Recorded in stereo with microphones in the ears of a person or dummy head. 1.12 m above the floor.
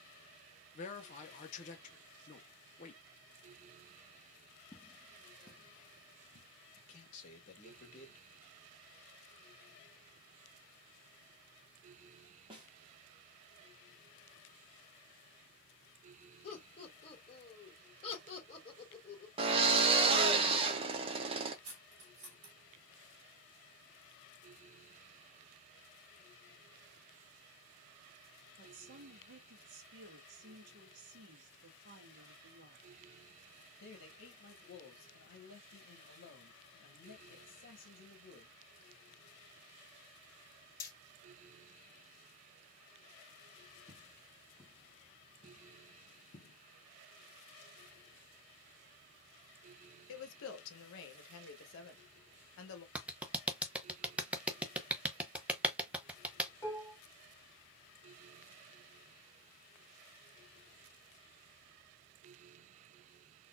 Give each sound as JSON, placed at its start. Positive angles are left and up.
{"t": 0.8, "sound": "a man speaking", "side_deg": 35, "distance_m": 0.7}
{"t": 4.7, "sound": "footsteps", "side_deg": 15, "distance_m": 1.8}
{"t": 6.8, "sound": "a man speaking", "side_deg": 40, "distance_m": 1.8}
{"t": 12.5, "sound": "a snare drum", "side_deg": -25, "distance_m": 1.0}
{"t": 16.4, "sound": "laughter", "side_deg": 30, "distance_m": 1.9}
{"t": 19.4, "sound": "a drill", "side_deg": -30, "distance_m": 0.5}
{"t": 21.6, "sound": "cutlery clinking", "side_deg": -60, "distance_m": 1.7}
{"t": 28.6, "sound": "a woman speaking", "side_deg": -55, "distance_m": 1.0}
{"t": 33.8, "sound": "a man speaking", "side_deg": 70, "distance_m": 1.1}
{"t": 40.8, "sound": "hammering", "side_deg": 15, "distance_m": 2.0}
{"t": 43.9, "sound": "footsteps", "side_deg": -5, "distance_m": 1.6}
{"t": 50.1, "sound": "a woman speaking", "side_deg": 70, "distance_m": 1.0}
{"t": 53.0, "sound": "a clap", "side_deg": -10, "distance_m": 0.5}
{"t": 56.6, "sound": "dishes clattering", "side_deg": 15, "distance_m": 2.0}